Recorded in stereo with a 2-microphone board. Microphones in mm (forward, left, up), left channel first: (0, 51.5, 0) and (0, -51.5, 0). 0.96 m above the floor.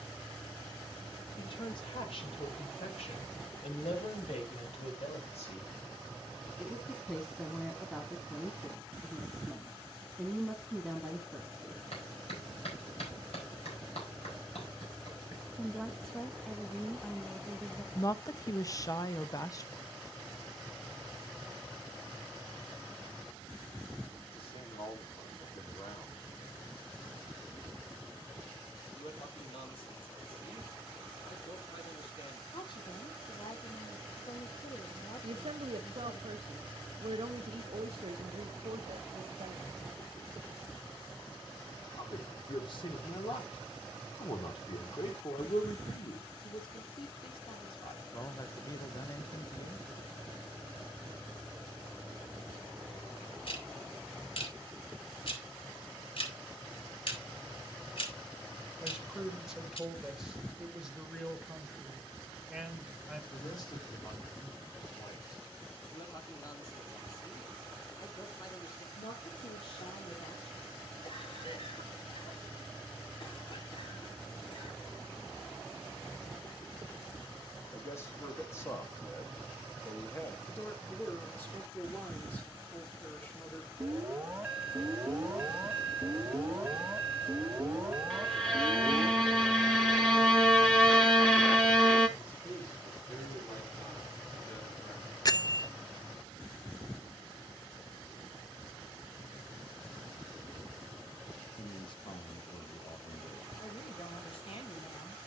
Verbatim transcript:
He turns hash into a confection and liver and bacon into a delicacy. It was replaced somewhere about the twenty-fifth of next month, and you must come down by the first. When Blunt's wife Evelyn Arnold heard of the... Not that he was shy or bashful. Saying all the fun has been around. You are talking nonsense, Leslie. I don't quite understand. Archibald, the wife and her very clear. The assembly of twelve persons, were it only to eat oysters and drink porter, was plenty. Papa, you have saved my life. I will not be ungrateful. I will repay you. He was completely satisfied. Well, has the beaver done anything to you? As Prudence had told us, it was the real country, and like the rest of London, was white. You are talking nonsense, Leslie. I don't quite understand. Not that he was shy or bashful. I guess we're a bit soft, Ned. Go ahead. The dark blur of the sculptural lines, old Parrish muttered. His face was very like uh, the director. In these times or the autumn day. I really don't understand you, ma'am.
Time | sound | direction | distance
1.4 | a woman speaking | 50° left (ahead or behind) | 3 m
6.6 | a woman speaking | 5° left (ahead or behind) | 1.6 m
11.9 | a clap | 75° left (ahead or behind) | 4.5 m
15.6 | a woman speaking | 5° left (ahead or behind) | 0.5 m
17.9 | a woman speaking | 35° left (ahead or behind) | 0.6 m
24.3 | a man speaking | 65° left (ahead or behind) | 2 m
28.9 | a man speaking | 60° left (ahead or behind) | 2.5 m
32.5 | a woman speaking | 50° left (ahead or behind) | 2 m
35.2 | a woman speaking | 65° right (ahead or behind) | 0.8 m
42.0 | a man speaking | 55° left (ahead or behind) | 2 m
46.4 | a woman speaking | 60° left (ahead or behind) | 3 m
48.1 | a man speaking | 35° left (ahead or behind) | 0.5 m
53.5 | ticking | 60° left (ahead or behind) | 1.7 m
58.8 | a man speaking | centre (ahead or behind) | 1.5 m
63.3 | a man speaking | 40° left (ahead or behind) | 3 m
65.9 | a man speaking | 35° left (ahead or behind) | 2 m
69.0 | a woman speaking | 75° left (ahead or behind) | 2.5 m
71.0 | a cough | 55° left (ahead or behind) | 1.7 m
77.7 | a man speaking | 25° left (ahead or behind) | 1.6 m
80.5 | a woman speaking | 20° left (ahead or behind) | 2.5 m
83.8 | an alarm | 10° right (ahead or behind) | 1.8 m
88.1 | a violin | 5° left (ahead or behind) | 1.4 m
92.2 | a man speaking | 30° left (ahead or behind) | 3 m
95.2 | a bell | 35° left (ahead or behind) | 0.7 m
101.6 | a man speaking | 50° left (ahead or behind) | 1.2 m
103.6 | a woman speaking | 60° left (ahead or behind) | 2.5 m